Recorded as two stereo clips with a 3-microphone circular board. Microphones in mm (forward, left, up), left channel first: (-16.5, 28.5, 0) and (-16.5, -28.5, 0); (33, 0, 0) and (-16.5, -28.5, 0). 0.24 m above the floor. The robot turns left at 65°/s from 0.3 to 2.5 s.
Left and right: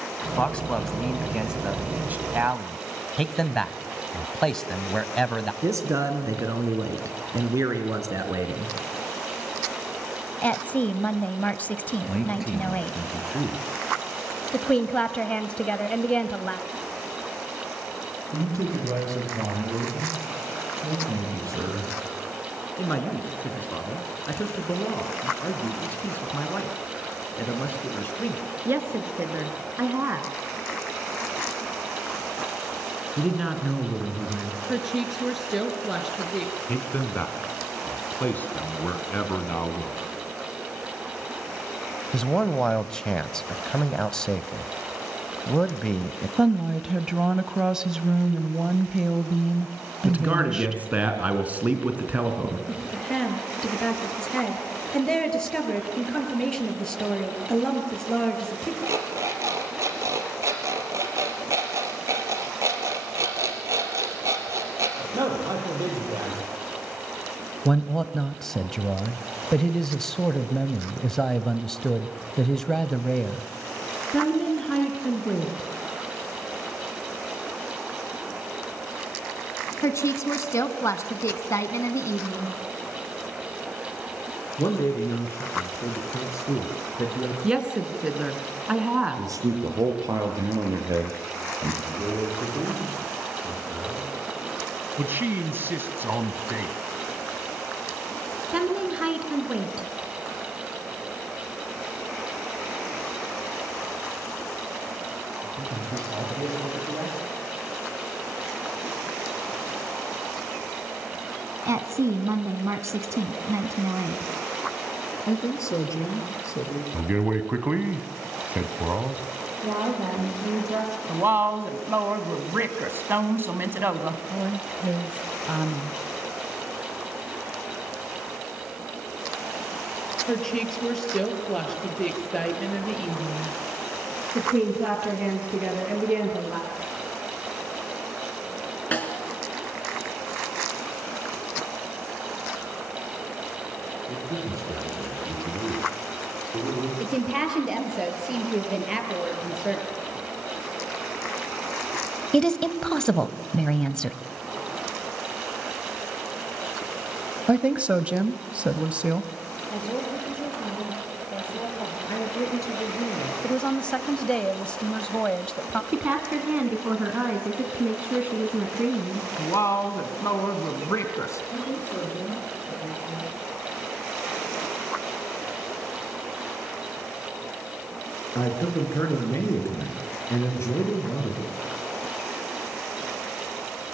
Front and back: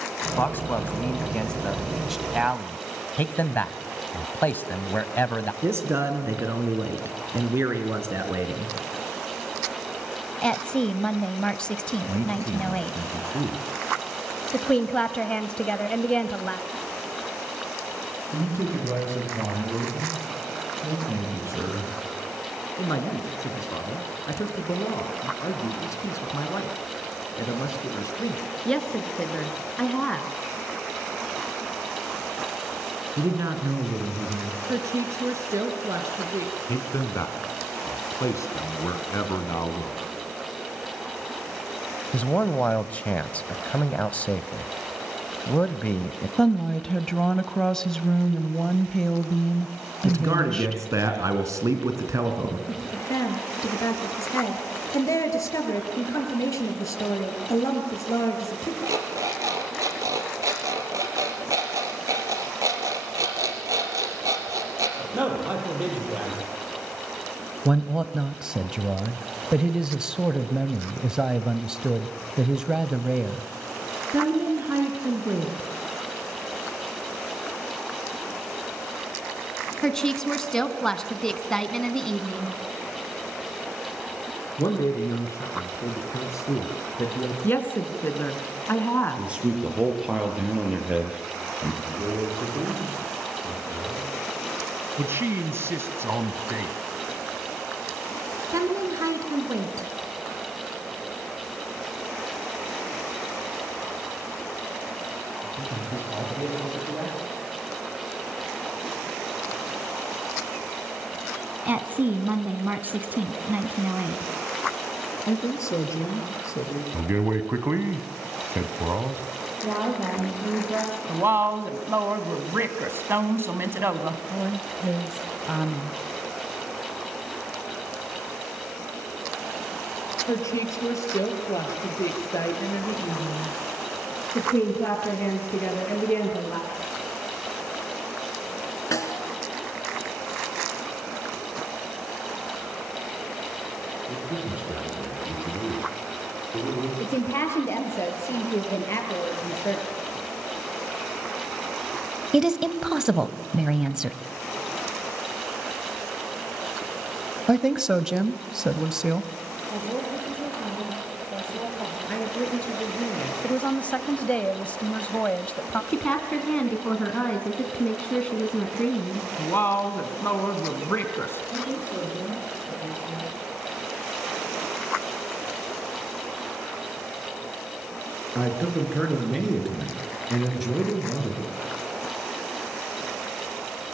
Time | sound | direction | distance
0.4 | a man speaking | 45° left | 1.4 m
3.2 | a man speaking | 15° left | 1.2 m
5.6 | a man speaking | 110° right | 3 m
10.4 | a woman speaking | 85° left | 1.1 m
12.1 | a man speaking | 175° right | 3.5 m
14.5 | a woman speaking | 70° left | 1.1 m
18.3 | a man speaking | 105° right | 10 m
22.8 | a man speaking | 35° left | 3.5 m
28.6 | a woman speaking | 45° right | 2.5 m
33.2 | a man speaking | 175° right | 3.5 m
34.7 | a woman speaking | 175° right | 3 m
36.7 | a man speaking | 35° left | 3 m
42.1 | a man speaking | 25° left | 1.0 m
46.4 | a woman speaking | 35° right | 1.0 m
50.0 | a man speaking | 150° right | 3 m
52.7 | a woman speaking | 10° left | 4.5 m
58.8 | an alarm clock | 125° right | 4 m
65.0 | a man speaking | 85° right | 7.5 m
67.7 | a man speaking | 165° left | 1.0 m
74.1 | a woman speaking | 165° left | 3 m
79.8 | a woman speaking | 110° left | 1.9 m
84.6 | a man speaking | 55° left | 3 m
87.4 | a woman speaking | 20° right | 3.5 m
89.2 | a man speaking | 75° right | 5 m
91.8 | a man speaking | 155° right | 8 m
95.0 | a man speaking | 130° right | 1.4 m
98.5 | a woman speaking | 160° right | 3 m
105.4 | a man speaking | 95° right | 8.5 m
111.7 | a woman speaking | 95° right | 1.7 m
115.3 | a woman speaking | 60° left | 4.5 m
116.9 | a man speaking | 140° right | 1.9 m
119.6 | a woman speaking | 90° right | 9 m
121.1 | a woman speaking | 125° right | 2 m
124.3 | a woman speaking | 90° right | 1.1 m
130.3 | a woman speaking | 5° left | 4.5 m
134.3 | a woman speaking | 25° right | 4.5 m
138.9 | a snare drum | 30° left | 3.5 m
144.1 | a man speaking | 85° right | 8.5 m
147.0 | a woman speaking | 10° right | 6 m
152.3 | a woman speaking | 155° left | 1.1 m
157.5 | a woman speaking | 90° right | 1.1 m
159.7 | a woman speaking | 160° left | 7.5 m
162.1 | a woman speaking | 100° left | 4.5 m
163.4 | a woman speaking | 45° left | 0.9 m
165.9 | a woman speaking | 35° right | 2.5 m
169.4 | a woman speaking | 75° left | 2.5 m
171.5 | a woman speaking | 145° left | 8.5 m
178.3 | a man speaking | 125° left | 4.5 m